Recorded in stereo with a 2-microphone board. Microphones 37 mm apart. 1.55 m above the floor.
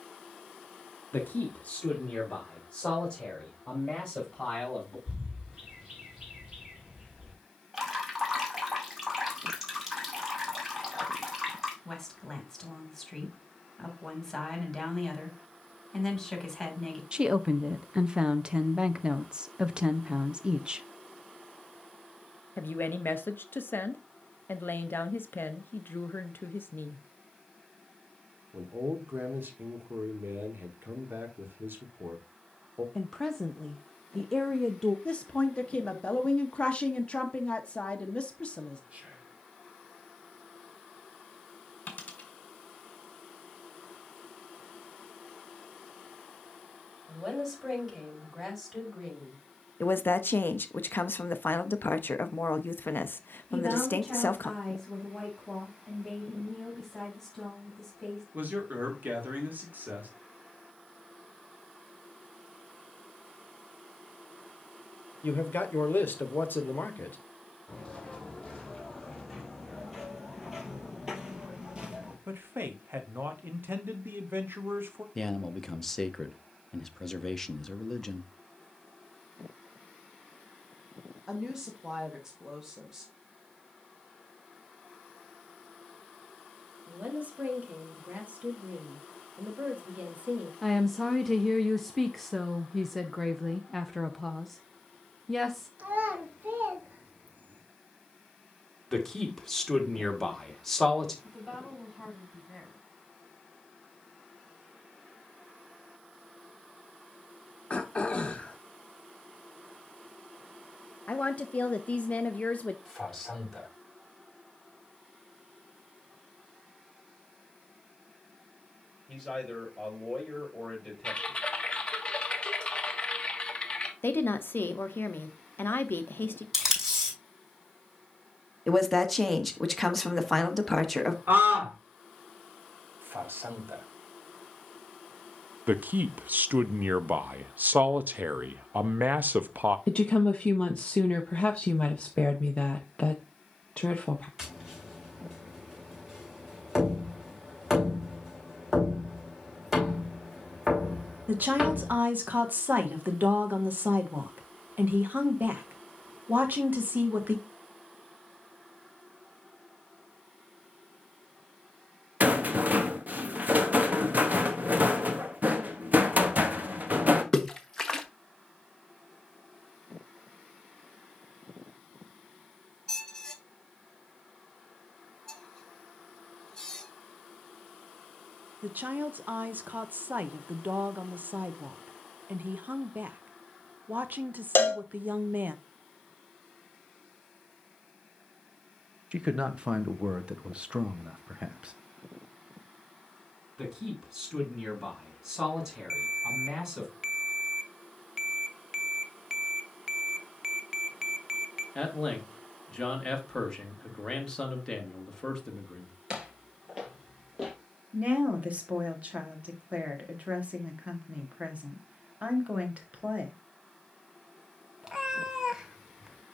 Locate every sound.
1.1 s a man speaking: 70° left (ahead or behind), 0.8 m; by 5.0 s 15° left (ahead or behind), 4.5 m
5.1 s a bird: 20° right (ahead or behind), 3 m
7.7 s dripping: 10° right (ahead or behind), 2 m
11.8 s a woman speaking: 10° left (ahead or behind), 2.5 m
17.1 s a woman speaking: 30° right (ahead or behind), 0.7 m
22.6 s a woman speaking: 70° left (ahead or behind), 0.6 m
28.5 s a man speaking: 70° right (ahead or behind), 1.4 m
33.0 s a woman speaking: 5° left (ahead or behind), 0.6 m
35.0 s a woman speaking: 30° left (ahead or behind), 0.9 m
38.9 s whispering: 30° right (ahead or behind), 2.5 m
41.9 s a dropped coin: 40° left (ahead or behind), 1.7 m
47.1 s a woman speaking: 10° right (ahead or behind), 4.5 m
49.8 s a woman speaking: 75° left (ahead or behind), 0.6 m
53.5 s a woman speaking: 10° left (ahead or behind), 2.5 m
58.3 s a man speaking: 60° right (ahead or behind), 2 m
65.2 s a man speaking: 65° left (ahead or behind), 1.1 m
67.7 s footsteps: 15° left (ahead or behind), 3.5 m; by 72.2 s 30° right (ahead or behind), 2 m
72.3 s a man speaking: 90° right, 1.0 m
75.2 s a man speaking: 10° left (ahead or behind), 0.7 m
81.3 s a woman speaking: 15° right (ahead or behind), 1.1 m
86.9 s a woman speaking: 45° right (ahead or behind), 1.9 m
90.6 s a woman speaking: centre (ahead or behind), 0.6 m
95.8 s a child speaking: 60° right (ahead or behind), 1.9 m
98.9 s a man speaking: 10° left (ahead or behind), 1.6 m
101.2 s a woman speaking: 10° right (ahead or behind), 5.5 m
107.7 s throat clearing: 35° left (ahead or behind), 1.1 m
111.1 s a woman speaking: 40° left (ahead or behind), 0.5 m
112.8 s a man speaking: 5° left (ahead or behind), 5 m
119.1 s a man speaking: 5° right (ahead or behind), 4.5 m
121.0 s typing on a keyboard: 30° left (ahead or behind), 0.9 m
124.0 s a woman speaking: 80° left, 0.8 m
126.5 s tape being pulled: 10° right (ahead or behind), 5 m
128.7 s a woman speaking: 5° left (ahead or behind), 1.0 m
131.3 s a scream: 75° right (ahead or behind), 1.9 m
133.0 s a man speaking: 75° right (ahead or behind), 1.3 m
135.7 s a man speaking: 55° right (ahead or behind), 0.5 m
139.9 s a woman speaking: 30° left (ahead or behind), 0.6 m
144.4 s tapping: 15° right (ahead or behind), 3.5 m
151.3 s a woman speaking: 65° right (ahead or behind), 1.4 m
162.2 s a rattle: 50° right (ahead or behind), 0.8 m
167.3 s a splash: 15° left (ahead or behind), 0.9 m
172.9 s a squeak: 15° left (ahead or behind), 0.8 m
178.6 s a woman speaking: 60° right (ahead or behind), 0.6 m
184.6 s a cowbell: 75° left (ahead or behind), 0.9 m
189.1 s a man speaking: 30° right (ahead or behind), 0.8 m
193.6 s a man speaking: 15° right (ahead or behind), 4.5 m
195.9 s a ringtone: 20° right (ahead or behind), 0.5 m
201.8 s a man speaking: 15° left (ahead or behind), 1.7 m
206.1 s footsteps: 30° right (ahead or behind), 1.8 m; by 207.5 s 10° right (ahead or behind), 3 m
207.9 s a woman speaking: 40° right (ahead or behind), 1.5 m
214.8 s a cat meowing: 20° right (ahead or behind), 1.0 m